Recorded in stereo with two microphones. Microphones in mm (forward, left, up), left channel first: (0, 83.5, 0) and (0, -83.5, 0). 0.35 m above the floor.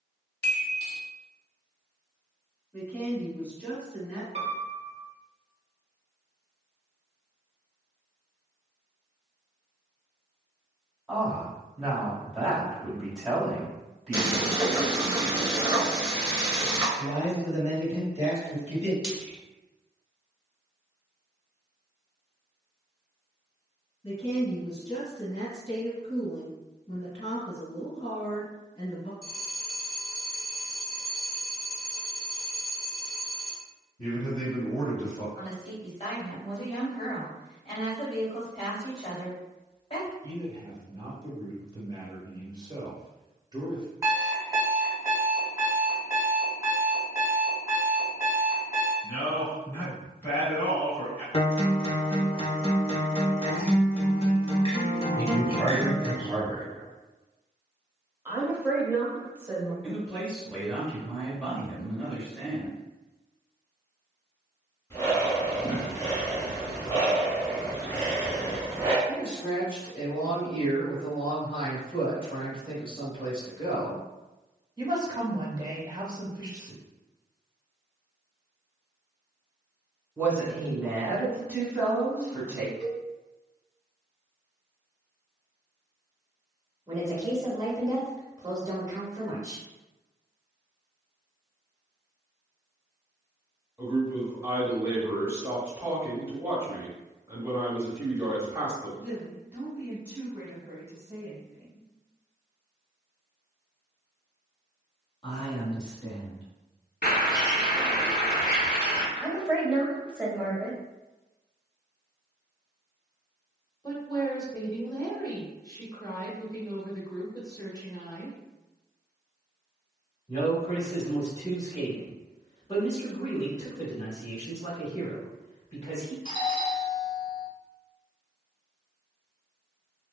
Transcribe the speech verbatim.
The candy was just an apple. Ah, now that would be telling. Why would the mannequin dare to keep it? The candy was just in that state of cooling when the top was a little hard and the bottom. Even if they've been ordered to fuck. On a seat beside him was a young girl, and as the vehicles passed each other, Enid hath not the root of the matter in himself. Dorothy. No, not bad at all for. Making harder and harder. I'm afraid not, said Mark. If a place laid occupied by him another stand. Scratched a long ear with a long hind foot, trying to think of some place to go. You must come one day and have some fish soup. Wasn't he mad at the two fellows for taking? When it's a case of life and death, clothes don't count for much. A group of idle laborers stopped talking to watch me. And when I was a few yards past them... Lily, don't be in too great a hurry to say anything. I understand. I'm afraid not, said Margaret. But where's baby Larry? She cried, looking over the group with searching eyes. No criticism was too scathing, but Mister Greeley took the denunciations like a hero, because he...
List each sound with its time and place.
0.4 s a chime: 80° left, 0.8 m
2.7 s a woman speaking: 10° left (ahead or behind), 1.1 m
4.3 s a piano: 45° right (ahead or behind), 0.6 m
11.1 s a man speaking: 5° left (ahead or behind), 1.7 m
14.1 s frying: 15° right (ahead or behind), 1.4 m
17.0 s a man speaking: 40° left (ahead or behind), 2.0 m
19.0 s frying: 35° left (ahead or behind), 0.5 m
24.0 s a woman speaking: 45° left (ahead or behind), 1.5 m
29.2 s a bell: 65° left (ahead or behind), 0.7 m
34.0 s a man speaking: 40° left (ahead or behind), 1.9 m
35.4 s a woman speaking: 35° left (ahead or behind), 1.5 m
40.2 s a man speaking: 25° right (ahead or behind), 0.8 m
44.0 s an alarm clock: 20° right (ahead or behind), 1.0 m
49.0 s a man speaking: 15° left (ahead or behind), 1.5 m
51.3 s a guitar: 35° left (ahead or behind), 0.6 m
55.1 s a man speaking: 15° right (ahead or behind), 1.6 m
58.2 s a woman speaking: 10° right (ahead or behind), 0.8 m
59.8 s a man speaking: 5° left (ahead or behind), 1.5 m
64.9 s breathing: 20° left (ahead or behind), 1.4 m
69.1 s a man speaking: 35° left (ahead or behind), 1.2 m
74.8 s a woman speaking: 25° right (ahead or behind), 0.9 m
80.2 s a woman speaking: 10° right (ahead or behind), 1.2 m
82.8 s a cowbell: 40° left (ahead or behind), 1.3 m
86.9 s a woman speaking: 20° right (ahead or behind), 0.9 m
93.8 s a man speaking: 15° right (ahead or behind), 1.2 m
99.0 s a woman speaking: 15° right (ahead or behind), 1.4 m
105.2 s a man speaking: 30° left (ahead or behind), 1.6 m
107.0 s a bird: 85° left, 0.9 m
109.1 s a woman speaking: 5° right (ahead or behind), 1.2 m
113.8 s a woman speaking: 25° left (ahead or behind), 0.8 m
120.3 s a man speaking: 30° left (ahead or behind), 1.4 m
126.2 s a doorbell: 35° left (ahead or behind), 1.5 m